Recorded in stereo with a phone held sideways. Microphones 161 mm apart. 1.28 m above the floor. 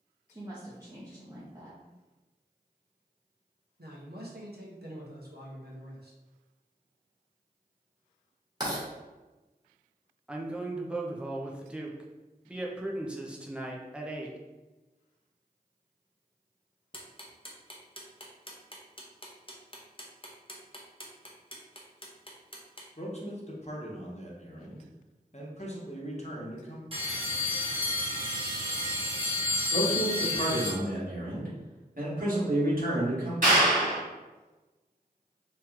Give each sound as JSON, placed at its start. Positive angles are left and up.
{"t": 0.3, "sound": "a woman speaking", "side_deg": -20, "distance_m": 0.8}
{"t": 3.8, "sound": "a man speaking", "side_deg": -80, "distance_m": 0.9}
{"t": 8.6, "sound": "writing", "side_deg": -25, "distance_m": 1.3}
{"t": 10.3, "sound": "a man speaking", "side_deg": -5, "distance_m": 0.5}
{"t": 16.9, "sound": "ticking", "side_deg": 35, "distance_m": 0.6}
{"t": 23.0, "sound": "a man speaking", "side_deg": 45, "distance_m": 0.9}
{"t": 26.9, "sound": "a bell", "side_deg": -35, "distance_m": 1.1}
{"t": 29.7, "sound": "a man speaking", "side_deg": -60, "distance_m": 1.6}
{"t": 33.4, "sound": "a clap", "side_deg": -55, "distance_m": 1.8}